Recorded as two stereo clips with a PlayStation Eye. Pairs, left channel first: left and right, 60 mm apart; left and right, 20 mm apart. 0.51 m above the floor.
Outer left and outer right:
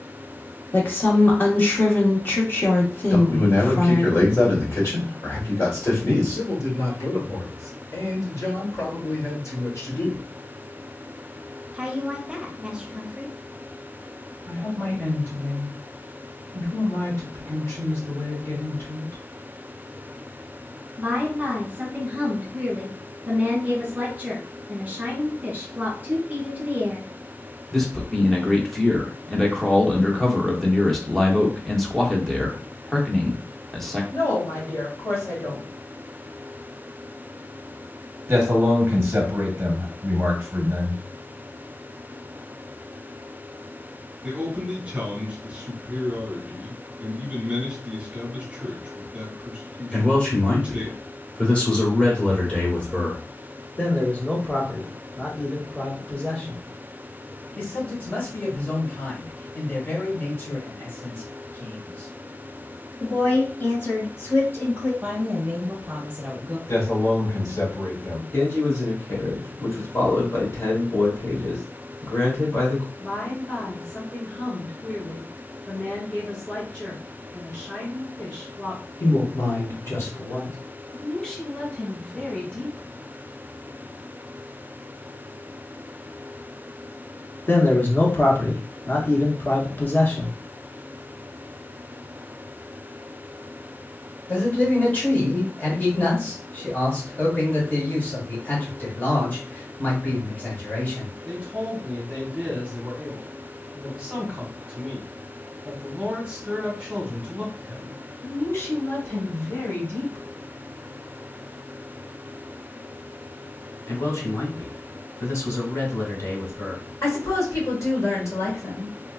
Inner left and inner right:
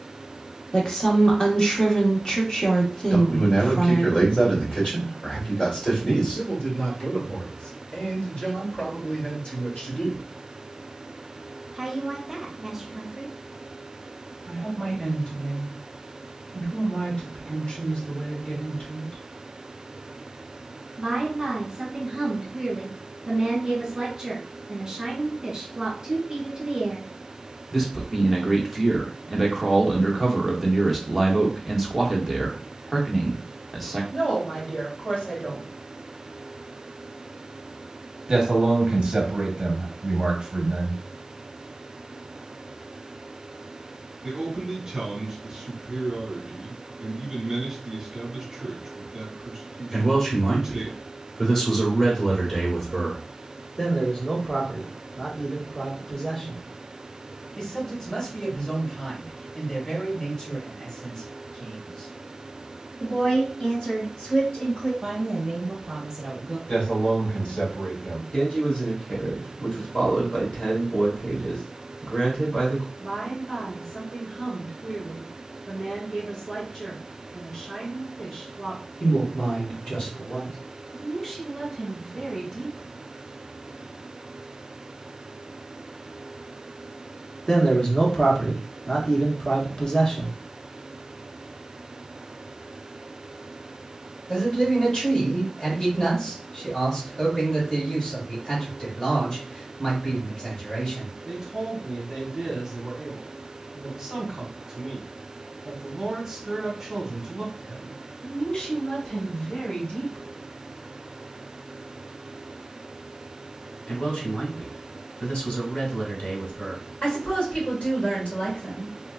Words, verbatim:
Like some unshriven churchyard Don't thing. you never kick your Friar. legs out in the kitchen? Or have you got stiff knees? Sybil did not go to parties, and John probably had too much to do. How you want that, Master Humphrey? I have my end to gain, and who am I to pick and choose the way of getting to it? By and by, something hummed queerly. The man gave a slight jerk, and a shining fish flopped two feet into the air. This put me in a great fear, and I crawled under cover of the nearest live oak and squatted there, hearkening as sec- No, my dear, of course I don't. Death alone can separate them, remarked Ferdinand. They openly challenged the superiority and even menaced the established church with that persecution. And well she might be, for this was a red-letter day with her. Then there is no property, not even private possession. His subjects must be of his own kind, in their very nature and essence, kings. The boy answered, swift and quick. Finally, I made him a promise that I would go. Death alone can separate them. Genji was in a carriage, which was followed by ten boy pages, granted by the... By and by, something hummed queerly. The man gave a slight jerk, and a shining fish flopped. He won't mind just for once. He knew she loved him very deeply. Then there was no property, not even private possession. Does it live in a tree and eat nuts? She asked, hoping that the use of the adjective large might be an exaggeration. They told me if they did as they were able, it would be some comfort to me, that the Lord stirred up children to look to him. He knew she loved him very deeply. And well she might be, for this was a red-letter day with her. I suppose people do learn to like them.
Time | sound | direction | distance
0.7 | a woman speaking | 35° left (ahead or behind) | 0.9 m
3.1 | a man speaking | 50° left (ahead or behind) | 2 m
6.3 | a man speaking | 60° left (ahead or behind) | 1.5 m
11.7 | a woman speaking | 20° right (ahead or behind) | 0.7 m
14.4 | a woman speaking | 50° left (ahead or behind) | 1.7 m
21.0 | a woman speaking | 30° right (ahead or behind) | 1.1 m
27.7 | a man speaking | 5° left (ahead or behind) | 0.9 m
34.1 | a woman speaking | 50° left (ahead or behind) | 1.9 m
38.3 | a man speaking | 30° right (ahead or behind) | 0.8 m
44.2 | a man speaking | 25° right (ahead or behind) | 1.3 m
49.9 | a man speaking | 15° left (ahead or behind) | 1.2 m
53.8 | a man speaking | 25° left (ahead or behind) | 1.4 m
57.5 | a man speaking | 35° left (ahead or behind) | 2.0 m
63.0 | a woman speaking | 40° left (ahead or behind) | 2 m
65.0 | a woman speaking | 30° right (ahead or behind) | 0.8 m
66.7 | a man speaking | 60° left (ahead or behind) | 2 m
68.3 | a man speaking | 50° left (ahead or behind) | 2.0 m
73.0 | a woman speaking | 20° left (ahead or behind) | 1.3 m
79.0 | a man speaking | 50° left (ahead or behind) | 1.9 m
80.9 | a woman speaking | 10° left (ahead or behind) | 1.3 m
87.5 | a man speaking | 35° left (ahead or behind) | 0.8 m
94.3 | a man speaking | 30° left (ahead or behind) | 1.8 m
101.2 | a man speaking | 15° right (ahead or behind) | 1.6 m
108.2 | a woman speaking | 50° left (ahead or behind) | 1.9 m
113.9 | a man speaking | 55° left (ahead or behind) | 1.3 m
117.0 | a woman speaking | 60° left (ahead or behind) | 1.8 m